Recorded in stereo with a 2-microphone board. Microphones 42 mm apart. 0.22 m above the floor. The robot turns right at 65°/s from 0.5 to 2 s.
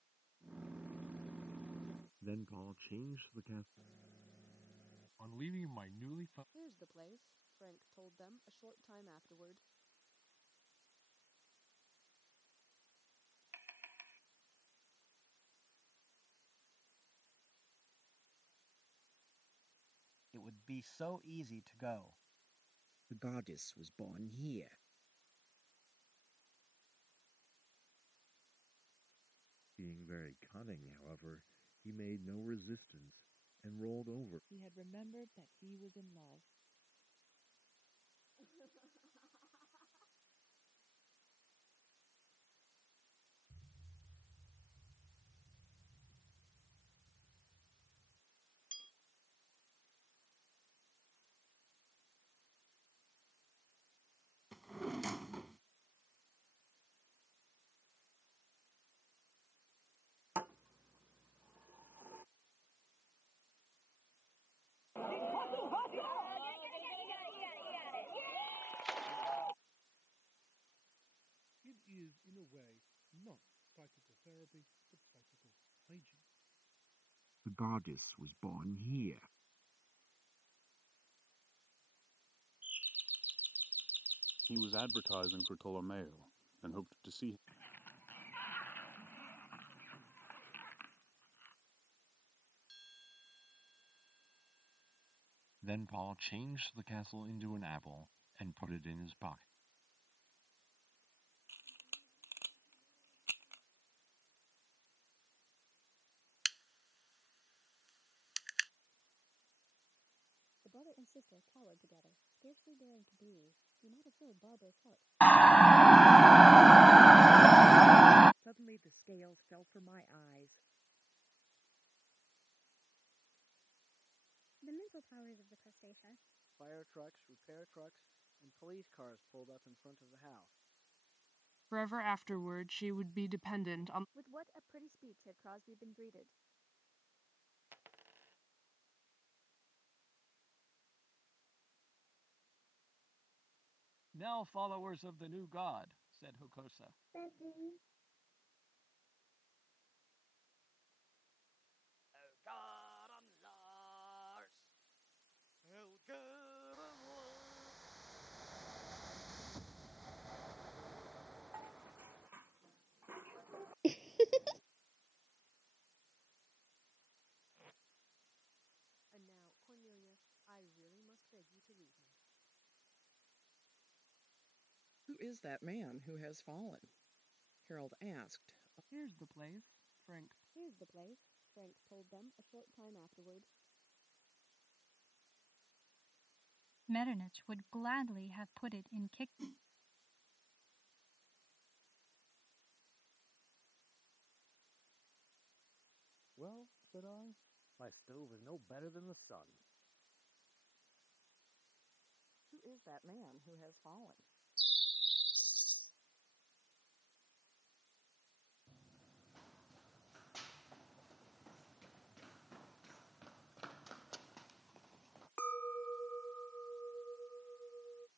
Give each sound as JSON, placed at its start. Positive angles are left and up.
{"t": 2.2, "sound": "a man speaking", "side_deg": -60}
{"t": 3.8, "sound": "a microwave", "side_deg": 70}
{"t": 5.2, "sound": "a man speaking", "side_deg": 30}
{"t": 6.5, "sound": "a woman speaking", "side_deg": 5}
{"t": 13.5, "sound": "tapping", "side_deg": -85}
{"t": 20.3, "sound": "a man speaking", "side_deg": 10}
{"t": 23.1, "sound": "a man speaking", "side_deg": -15}
{"t": 29.8, "sound": "a man speaking", "side_deg": 50}
{"t": 34.5, "sound": "a woman speaking", "side_deg": 50}
{"t": 38.4, "sound": "laughter", "side_deg": 40}
{"t": 43.5, "sound": "an explosion", "side_deg": -60}
{"t": 48.7, "sound": "a bell", "side_deg": 25}
{"t": 54.5, "sound": "a drawer", "side_deg": 10}
{"t": 60.4, "sound": "a thud", "side_deg": -45}
{"t": 65.0, "sound": "a shout", "side_deg": 50}
{"t": 68.5, "sound": "a splash", "side_deg": 15}
{"t": 71.6, "sound": "a man speaking", "side_deg": -35}
{"t": 77.5, "sound": "a man speaking", "side_deg": -50}
{"t": 82.6, "sound": "a doorbell", "side_deg": -35}
{"t": 84.5, "sound": "a man speaking", "side_deg": 0}
{"t": 87.5, "sound": "a sliding door", "side_deg": 50}
{"t": 92.7, "sound": "a bell", "side_deg": -5}
{"t": 95.6, "sound": "a man speaking", "side_deg": -30}
{"t": 101.5, "sound": "a camera shutter", "side_deg": -80}
{"t": 106.5, "sound": "a crack", "side_deg": -5}
{"t": 110.6, "sound": "a woman speaking", "side_deg": 80}
{"t": 115.2, "sound": "a siren", "side_deg": 30}
{"t": 118.4, "sound": "a woman speaking", "side_deg": 60}
{"t": 124.6, "sound": "a woman speaking", "side_deg": 70}
{"t": 126.6, "sound": "a man speaking", "side_deg": -15}
{"t": 131.7, "sound": "a woman speaking", "side_deg": 5}
{"t": 134.2, "sound": "a woman speaking", "side_deg": -65}
{"t": 137.7, "sound": "a dropped coin", "side_deg": -60}
{"t": 144.1, "sound": "a man speaking", "side_deg": -30}
{"t": 147.1, "sound": "a child speaking", "side_deg": 70}
{"t": 152.1, "sound": "singing", "side_deg": -15}
{"t": 156.7, "sound": "a whoosh", "side_deg": -5}
{"t": 161.5, "sound": "dishes clattering", "side_deg": -60}
{"t": 163.8, "sound": "a giggle", "side_deg": -20}
{"t": 167.6, "sound": "tape being pulled", "side_deg": -35}
{"t": 169.1, "sound": "a woman speaking", "side_deg": -10}
{"t": 175.1, "sound": "a woman speaking", "side_deg": 0}
{"t": 178.9, "sound": "a woman speaking", "side_deg": -35}
{"t": 180.6, "sound": "a woman speaking", "side_deg": 45}
{"t": 186.9, "sound": "a woman speaking", "side_deg": 30}
{"t": 189.4, "sound": "a whoosh", "side_deg": 5}
{"t": 196.4, "sound": "a man speaking", "side_deg": 55}
{"t": 197.8, "sound": "a man speaking", "side_deg": 45}
{"t": 202.5, "sound": "a woman speaking", "side_deg": -70}
{"t": 204.6, "sound": "a bird", "side_deg": -30}
{"t": 208.7, "sound": "running footsteps", "side_deg": -5}
{"t": 215.4, "sound": "a clink", "side_deg": 45}